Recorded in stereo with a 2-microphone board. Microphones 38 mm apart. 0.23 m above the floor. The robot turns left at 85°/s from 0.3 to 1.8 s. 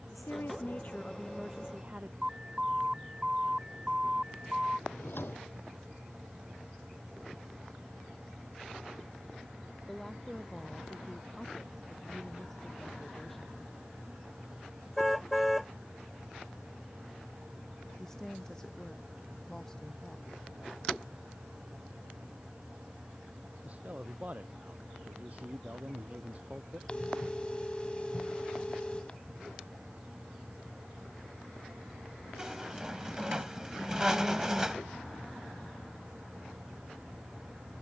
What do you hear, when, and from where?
0.1 s a woman speaking: 90° left; by 2.1 s 40° right
2.2 s an alarm: 25° right (ahead or behind)
4.9 s a drawer: 75° left (ahead or behind)
9.9 s a woman speaking: 10° left (ahead or behind)
15.0 s a car horn: centre (ahead or behind)
18.0 s a woman speaking: 15° left (ahead or behind)
23.6 s a man speaking: 45° right (ahead or behind)
26.9 s a phone ringing: 30° left (ahead or behind)
32.4 s a squeak: 15° right (ahead or behind)